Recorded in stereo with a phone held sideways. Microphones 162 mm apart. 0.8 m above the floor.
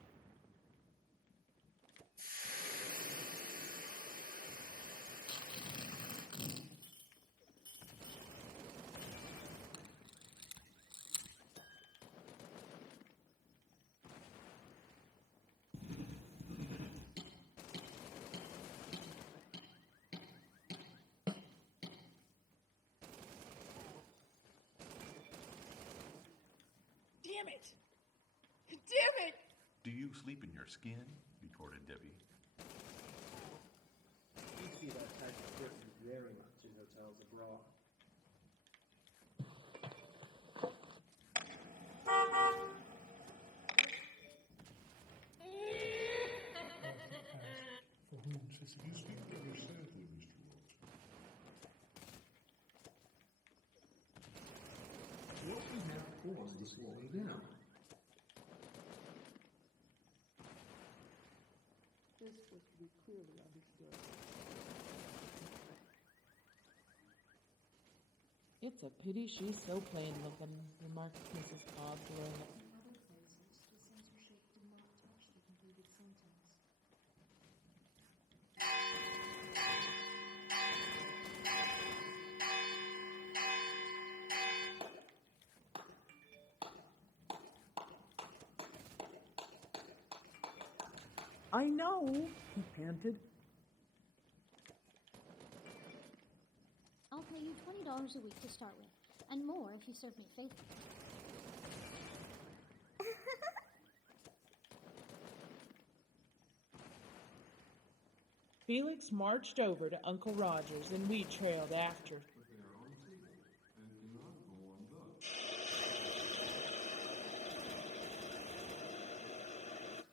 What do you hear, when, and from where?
2.2 s frying: 65° right (ahead or behind), 7 m
5.3 s tearing paper: 30° left (ahead or behind), 4 m
6.7 s a clink: 25° right (ahead or behind), 6 m
9.7 s a camera shutter: 30° right (ahead or behind), 3 m
11.6 s a chime: 35° left (ahead or behind), 5.5 m
15.7 s writing: 35° right (ahead or behind), 6 m
17.2 s hammering: 75° right (ahead or behind), 10 m
21.3 s a snare drum: 25° right (ahead or behind), 0.6 m
27.2 s a shout: 50° left (ahead or behind), 1.0 m
29.8 s a man speaking: centre (ahead or behind), 1.8 m
34.6 s a man speaking: 65° right (ahead or behind), 2 m
39.4 s a zipper: 30° right (ahead or behind), 0.6 m
41.4 s a car horn: 55° right (ahead or behind), 2.5 m
45.4 s laughter: 5° left (ahead or behind), 0.8 m
46.8 s a man speaking: 70° right (ahead or behind), 3.5 m
48.8 s a man speaking: 60° right (ahead or behind), 4.5 m
55.4 s a man speaking: 85° right, 9 m
62.2 s a woman speaking: 25° right (ahead or behind), 1.5 m
68.6 s a woman speaking: 35° right (ahead or behind), 1.1 m
72.5 s a woman speaking: 60° right (ahead or behind), 6 m
78.6 s a bell: 65° right (ahead or behind), 7.5 m
84.8 s a clap: 35° right (ahead or behind), 3.5 m
91.5 s a woman speaking: 15° left (ahead or behind), 0.7 m
97.1 s a woman speaking: 25° left (ahead or behind), 0.8 m
103.0 s a giggle: 15° right (ahead or behind), 1.0 m
108.7 s a woman speaking: 40° right (ahead or behind), 0.8 m
112.3 s a man speaking: 10° right (ahead or behind), 7.5 m
115.2 s a hiss: 45° left (ahead or behind), 0.7 m